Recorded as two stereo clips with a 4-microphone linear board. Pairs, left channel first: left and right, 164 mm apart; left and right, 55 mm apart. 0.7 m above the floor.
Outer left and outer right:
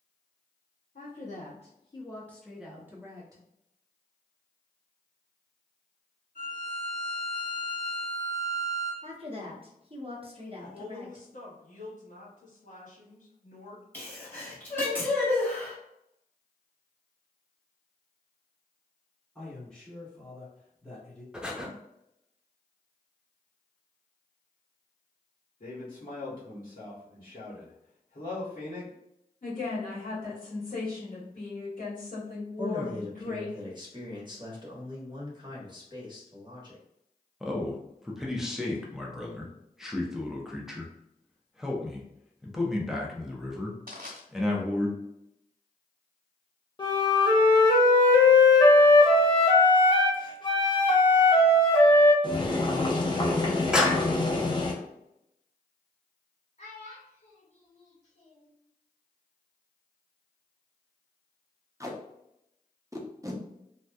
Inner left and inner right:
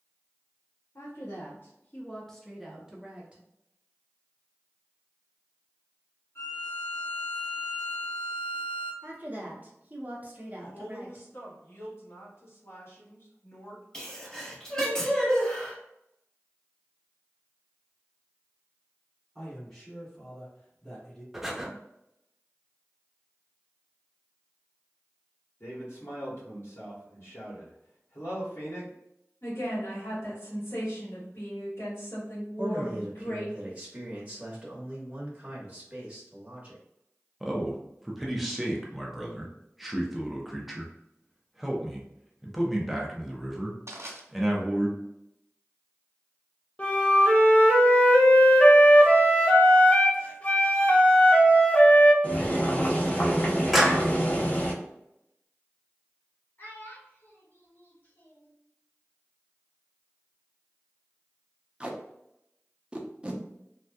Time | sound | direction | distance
0.9 | a woman speaking | 55° left (ahead or behind) | 0.9 m
6.3 | a violin | 55° left (ahead or behind) | 1.6 m
9.0 | a woman speaking | 35° right (ahead or behind) | 0.9 m
10.6 | a woman speaking | 55° left (ahead or behind) | 1.2 m
13.9 | a sneeze | 15° left (ahead or behind) | 1.5 m
19.4 | a man speaking | 15° left (ahead or behind) | 1.7 m
21.3 | breathing | 5° right (ahead or behind) | 0.5 m
25.6 | a man speaking | 60° left (ahead or behind) | 1.7 m
29.4 | a woman speaking | 60° left (ahead or behind) | 1.8 m
32.6 | a man speaking | 30° right (ahead or behind) | 1.0 m
37.4 | a man speaking | 5° right (ahead or behind) | 0.6 m
43.9 | crushing | 65° right (ahead or behind) | 1.1 m
46.8 | a flute | 30° left (ahead or behind) | 0.7 m
52.2 | boiling | 30° left (ahead or behind) | 0.7 m
53.7 | a clap | 5° right (ahead or behind) | 0.5 m
56.6 | a child speaking | 45° left (ahead or behind) | 1.5 m
61.8 | tape being pulled | 20° right (ahead or behind) | 0.5 m